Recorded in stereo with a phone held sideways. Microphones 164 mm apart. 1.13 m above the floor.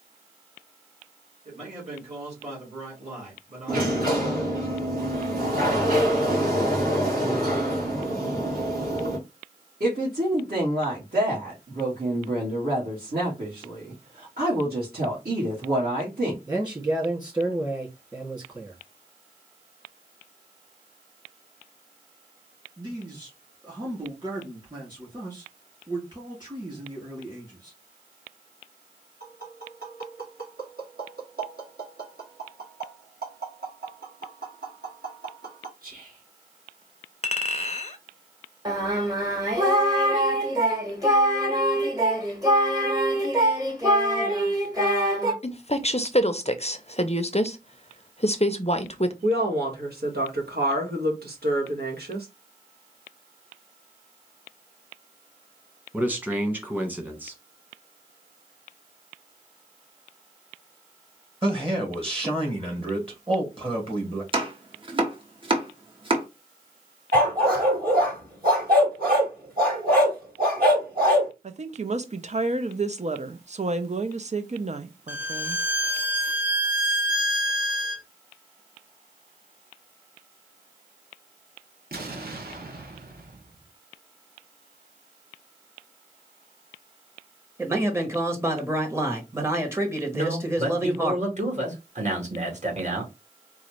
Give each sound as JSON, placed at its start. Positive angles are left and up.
{"t": 1.4, "sound": "a man speaking", "side_deg": -45, "distance_m": 2.5}
{"t": 3.7, "sound": "a sliding door", "side_deg": -60, "distance_m": 1.9}
{"t": 9.8, "sound": "a woman speaking", "side_deg": -65, "distance_m": 1.9}
{"t": 16.5, "sound": "a man speaking", "side_deg": -25, "distance_m": 2.0}
{"t": 22.8, "sound": "a man speaking", "side_deg": -25, "distance_m": 2.5}
{"t": 29.2, "sound": "tapping", "side_deg": -65, "distance_m": 1.7}
{"t": 35.8, "sound": "whispering", "side_deg": -60, "distance_m": 2.5}
{"t": 37.2, "sound": "a clink", "side_deg": 40, "distance_m": 0.5}
{"t": 38.6, "sound": "singing", "side_deg": -20, "distance_m": 1.3}
{"t": 45.4, "sound": "a woman speaking", "side_deg": 40, "distance_m": 0.5}
{"t": 49.2, "sound": "a woman speaking", "side_deg": -75, "distance_m": 1.5}
{"t": 55.9, "sound": "a man speaking", "side_deg": -10, "distance_m": 1.2}
{"t": 61.4, "sound": "a man speaking", "side_deg": -35, "distance_m": 1.8}
{"t": 64.3, "sound": "chopping", "side_deg": -35, "distance_m": 1.1}
{"t": 67.1, "sound": "a dog barking", "side_deg": -60, "distance_m": 3.0}
{"t": 71.4, "sound": "a woman speaking", "side_deg": -45, "distance_m": 0.5}
{"t": 75.1, "sound": "a violin", "side_deg": -10, "distance_m": 0.8}
{"t": 81.9, "sound": "an explosion", "side_deg": -70, "distance_m": 1.1}
{"t": 87.6, "sound": "a man speaking", "side_deg": -15, "distance_m": 1.1}
{"t": 90.1, "sound": "a man speaking", "side_deg": -45, "distance_m": 1.6}